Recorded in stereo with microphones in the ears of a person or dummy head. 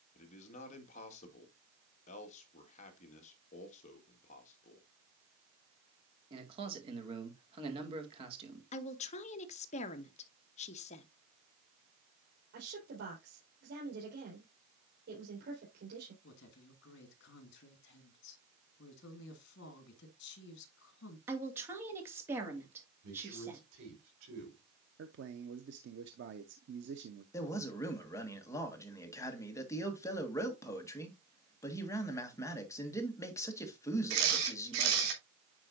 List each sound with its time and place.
0.1 s a man speaking: 45° left (ahead or behind), 1.7 m
6.3 s a man speaking: 25° right (ahead or behind), 2 m
8.7 s a woman speaking: 45° left (ahead or behind), 1.0 m
12.5 s a woman speaking: 55° right (ahead or behind), 4 m
16.2 s a woman speaking: 70° left (ahead or behind), 2 m
21.3 s a woman speaking: 10° right (ahead or behind), 2 m
23.0 s a man speaking: 65° right (ahead or behind), 4.5 m
25.0 s a man speaking: 55° right (ahead or behind), 0.7 m
27.3 s a man speaking: 20° left (ahead or behind), 1.6 m
34.1 s a camera shutter: 70° right (ahead or behind), 3 m